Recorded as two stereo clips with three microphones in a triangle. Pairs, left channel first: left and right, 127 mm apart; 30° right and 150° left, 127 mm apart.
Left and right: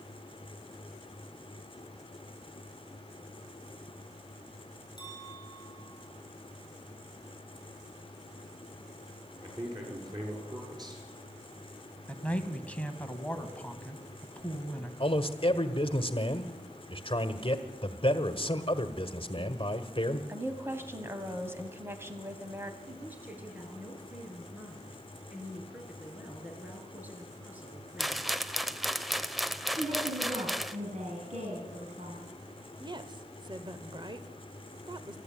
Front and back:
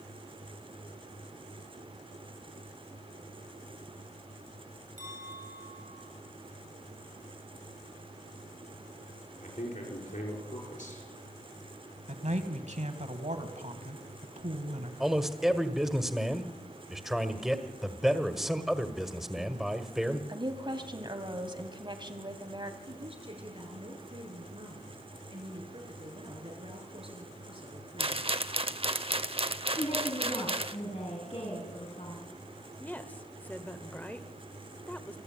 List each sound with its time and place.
5.0 s a clink: 145° left, 8.5 m
9.4 s a man speaking: 35° right, 6.5 m
12.1 s a man speaking: 170° left, 2 m
15.0 s a man speaking: 65° left, 1.4 m
20.3 s a woman speaking: 160° right, 2.5 m
22.9 s a woman speaking: 165° right, 5 m
28.0 s a rattle: straight behind, 0.8 m
29.8 s a woman speaking: 65° right, 4.5 m
32.8 s a woman speaking: 100° right, 1.2 m